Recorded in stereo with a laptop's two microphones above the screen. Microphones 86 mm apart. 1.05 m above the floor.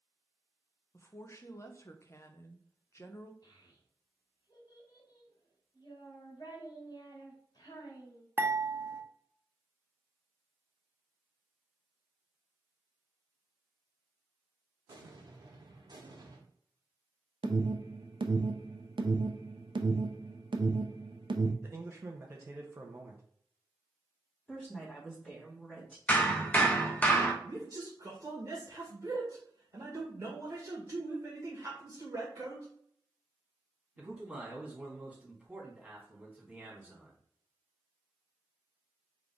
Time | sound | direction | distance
0.9 | a woman speaking | 35° left (ahead or behind) | 0.6 m
3.4 | a child speaking | 50° left (ahead or behind) | 2.5 m
8.4 | dishes clattering | 25° right (ahead or behind) | 0.9 m
14.9 | an explosion | 55° right (ahead or behind) | 0.9 m
17.4 | an alarm | 70° right (ahead or behind) | 0.6 m
21.6 | a man speaking | 25° right (ahead or behind) | 0.7 m
24.5 | a woman speaking | 20° left (ahead or behind) | 1.8 m
26.1 | hammering | 20° left (ahead or behind) | 1.0 m
27.4 | a man speaking | 35° right (ahead or behind) | 1.5 m
34.0 | a man speaking | 15° right (ahead or behind) | 2 m